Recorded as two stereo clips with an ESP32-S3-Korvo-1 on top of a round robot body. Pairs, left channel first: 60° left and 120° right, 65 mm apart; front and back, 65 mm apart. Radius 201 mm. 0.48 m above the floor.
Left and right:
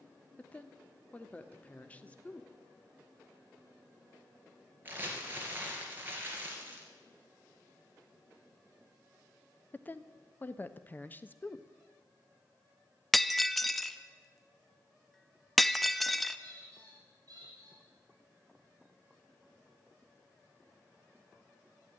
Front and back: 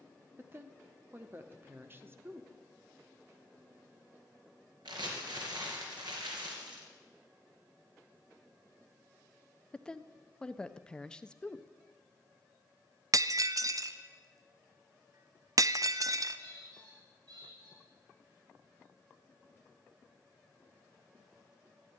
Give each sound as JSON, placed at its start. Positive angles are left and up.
{"t": 0.4, "sound": "a woman speaking", "azimuth_deg": 130, "distance_m": 1.5}
{"t": 4.8, "sound": "crumpling", "azimuth_deg": 175, "distance_m": 3.0}
{"t": 9.7, "sound": "a woman speaking", "azimuth_deg": 65, "distance_m": 1.0}
{"t": 13.1, "sound": "breaking glass", "azimuth_deg": 150, "distance_m": 0.5}
{"t": 16.4, "sound": "a squeak", "azimuth_deg": -155, "distance_m": 8.0}